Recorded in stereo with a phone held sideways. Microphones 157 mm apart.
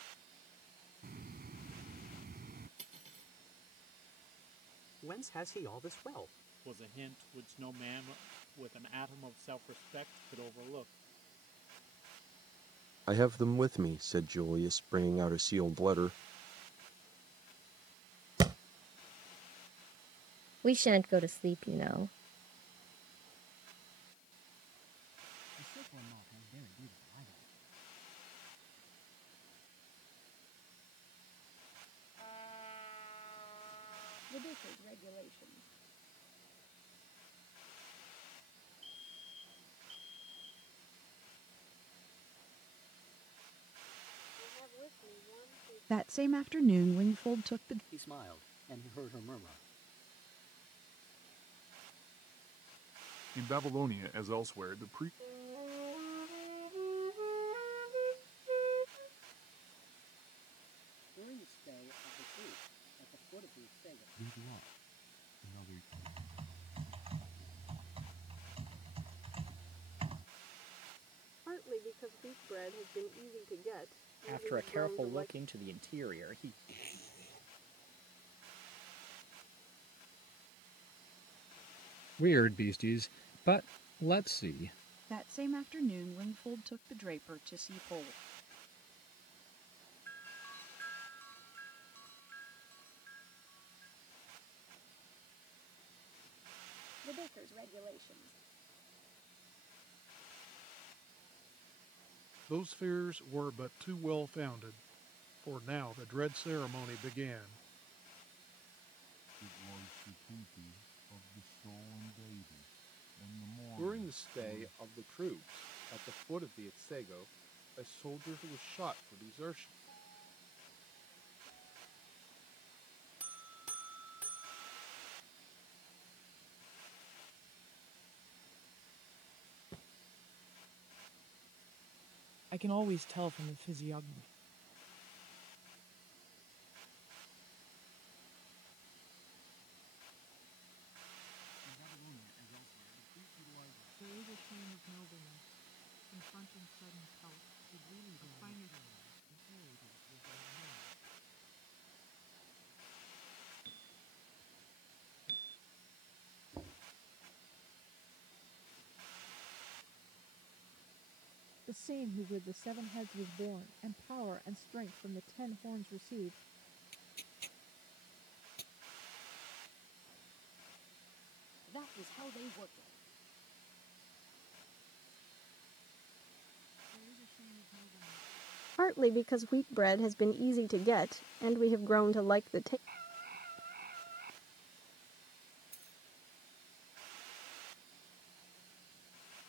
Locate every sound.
1.0 s a hiss: 75° right (ahead or behind)
2.8 s cutlery clinking: 50° right (ahead or behind)
5.0 s a man speaking: 15° left (ahead or behind)
6.7 s a man speaking: 45° right (ahead or behind)
13.1 s a man speaking: 25° right (ahead or behind)
18.4 s a thud: 25° right (ahead or behind)
20.6 s a woman speaking: 60° right (ahead or behind)
25.6 s a man speaking: 60° right (ahead or behind)
32.2 s a trumpet: 45° left (ahead or behind)
34.3 s a woman speaking: 60° left (ahead or behind)
38.8 s a fire alarm: 40° right (ahead or behind)
44.4 s a woman speaking: 35° left (ahead or behind)
45.9 s a woman speaking: 5° right (ahead or behind)
47.9 s a man speaking: 10° left (ahead or behind)
53.4 s a man speaking: 20° right (ahead or behind)
55.2 s a flute: 40° right (ahead or behind)
59.0 s a flute: 80° right
61.2 s a man speaking: 85° left
64.2 s a man speaking: 70° left (ahead or behind)
65.9 s typing on a keyboard: 40° right (ahead or behind)
71.5 s a woman speaking: centre (ahead or behind)
74.3 s a man speaking: 70° right (ahead or behind)
76.7 s a zipper: 80° left
82.2 s a man speaking: 80° left
85.1 s a woman speaking: 10° right (ahead or behind)
90.0 s a doorbell: 15° left (ahead or behind)
97.0 s a woman speaking: 25° right (ahead or behind)
102.5 s a man speaking: 5° right (ahead or behind)
109.4 s a man speaking: 15° left (ahead or behind)
113.8 s a man speaking: 5° right (ahead or behind)
119.9 s a piano: 65° left (ahead or behind)
123.2 s a buzzer: 10° right (ahead or behind)
129.7 s a thud: 30° left (ahead or behind)
132.5 s a woman speaking: 40° right (ahead or behind)
141.7 s a man speaking: 75° left (ahead or behind)
144.0 s a woman speaking: 10° left (ahead or behind)
147.7 s a woman speaking: 50° right (ahead or behind)
153.7 s a bell: 85° right
156.5 s knocking: 20° right (ahead or behind)
161.7 s a woman speaking: 60° right (ahead or behind)
166.9 s tearing paper: 85° left
171.7 s a man speaking: 35° left (ahead or behind)
176.9 s a woman speaking: 60° right (ahead or behind)
178.8 s a woman speaking: 25° left (ahead or behind)
182.9 s a scream: 90° right
185.7 s a dropped coin: 85° right